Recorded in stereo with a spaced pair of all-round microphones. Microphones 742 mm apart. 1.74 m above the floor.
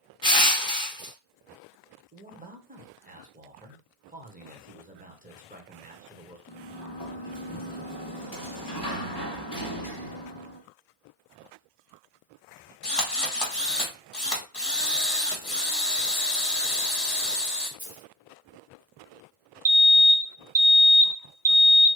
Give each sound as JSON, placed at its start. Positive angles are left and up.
{"t": 0.2, "sound": "crushing", "side_deg": 5, "distance_m": 0.6}
{"t": 2.1, "sound": "a man speaking", "side_deg": -10, "distance_m": 0.8}
{"t": 6.5, "sound": "a sliding door", "side_deg": 25, "distance_m": 1.3}
{"t": 12.8, "sound": "a drill", "side_deg": 30, "distance_m": 1.2}
{"t": 17.8, "sound": "a dropped coin", "side_deg": -35, "distance_m": 2.0}
{"t": 19.6, "sound": "a fire alarm", "side_deg": -35, "distance_m": 1.2}